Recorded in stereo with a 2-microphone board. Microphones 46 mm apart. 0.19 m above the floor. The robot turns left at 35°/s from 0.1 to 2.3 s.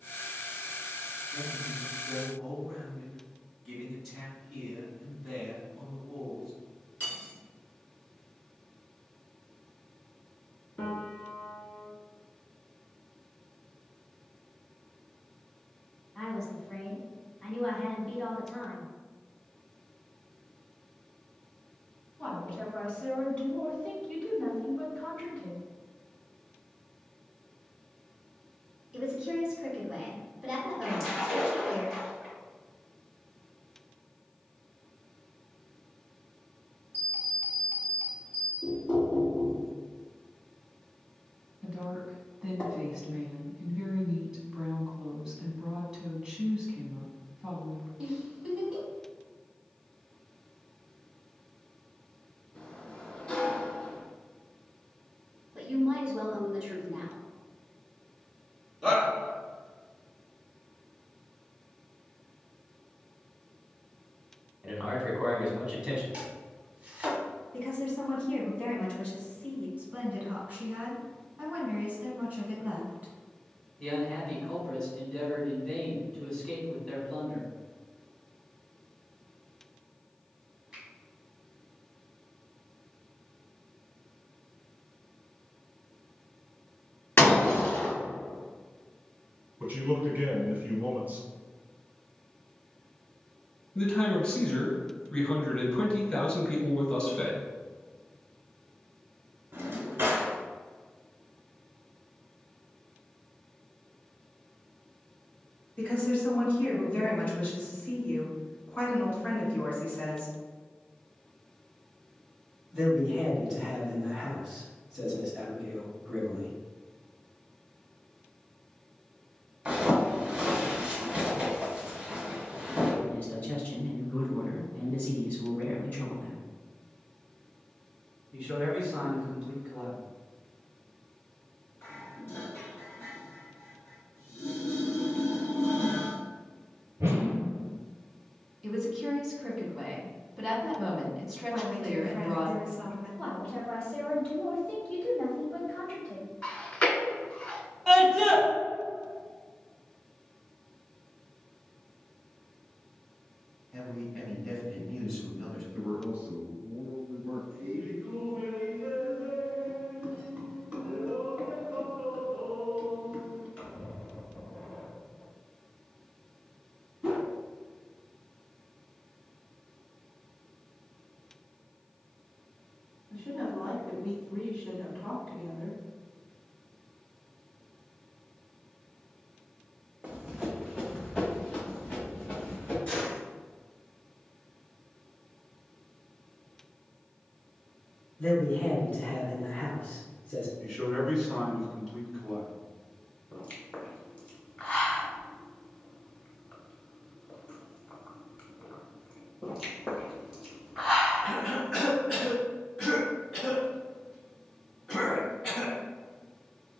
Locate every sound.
1.3 s a man speaking: 40° left, 1.6 m; by 6.5 s 5° left, 1.6 m
7.0 s cutlery clinking: 40° left (ahead or behind), 1.5 m
10.8 s a piano: 45° left (ahead or behind), 1.0 m
16.1 s a woman speaking: 5° left (ahead or behind), 1.1 m
22.2 s a woman speaking: 30° left (ahead or behind), 1.7 m
28.9 s a woman speaking: 15° right (ahead or behind), 1.3 m
30.8 s a splash: 5° left (ahead or behind), 1.8 m
36.9 s an alarm clock: 30° left (ahead or behind), 0.6 m
38.6 s knocking: 20° left (ahead or behind), 1.2 m
41.6 s a woman speaking: 15° right (ahead or behind), 1.1 m
48.0 s a giggle: 15° right (ahead or behind), 1.2 m
52.5 s a sliding door: 25° left (ahead or behind), 1.0 m
55.5 s a woman speaking: 15° right (ahead or behind), 1.1 m
58.8 s a shout: 5° right (ahead or behind), 1.5 m
64.6 s a man speaking: 20° right (ahead or behind), 1.1 m
66.1 s chopping: 25° right (ahead or behind), 1.2 m
67.5 s a woman speaking: 30° left (ahead or behind), 1.2 m
69.8 s a woman speaking: 35° right (ahead or behind), 1.5 m
73.8 s a man speaking: 15° left (ahead or behind), 1.4 m
80.7 s a finger snap: 15° right (ahead or behind), 1.3 m
87.2 s breaking glass: 55° left (ahead or behind), 1.2 m
89.6 s a man speaking: 40° right (ahead or behind), 1.3 m
93.8 s a man speaking: 20° left (ahead or behind), 1.6 m
99.5 s a drawer: 60° right (ahead or behind), 0.9 m
105.8 s a woman speaking: 30° left (ahead or behind), 1.5 m
112.7 s a man speaking: 5° left (ahead or behind), 1.8 m
119.7 s a zipper: 20° right (ahead or behind), 1.5 m
123.0 s a man speaking: 40° left (ahead or behind), 1.5 m
128.3 s a man speaking: 10° right (ahead or behind), 1.7 m
131.8 s dishes clattering: 55° left (ahead or behind), 1.6 m
137.0 s a whoosh: 80° right, 0.8 m
138.6 s a woman speaking: centre (ahead or behind), 1.2 m
141.5 s a woman speaking: 5° right (ahead or behind), 1.9 m
143.2 s a woman speaking: 20° left (ahead or behind), 1.5 m
146.4 s chewing: 25° left (ahead or behind), 1.0 m
147.9 s a scream: 5° left (ahead or behind), 1.2 m
153.7 s a man speaking: 10° left (ahead or behind), 1.3 m
155.7 s a man speaking: 30° right (ahead or behind), 1.5 m
157.5 s laughter: 30° right (ahead or behind), 1.1 m
163.6 s a squeak: 30° left (ahead or behind), 1.7 m
167.0 s a whoosh: 15° right (ahead or behind), 1.3 m
173.1 s a woman speaking: 15° left (ahead or behind), 1.4 m
180.0 s running footsteps: 25° right (ahead or behind), 0.8 m; by 182.8 s 30° left (ahead or behind), 2.5 m
182.9 s a gunshot: 30° left (ahead or behind), 1.9 m
188.2 s a man speaking: 35° left (ahead or behind), 1.1 m
190.6 s a man speaking: centre (ahead or behind), 1.6 m
193.3 s a pop: 35° left (ahead or behind), 1.1 m
199.4 s a pop: centre (ahead or behind), 1.7 m
201.2 s a cough: 15° left (ahead or behind), 2.0 m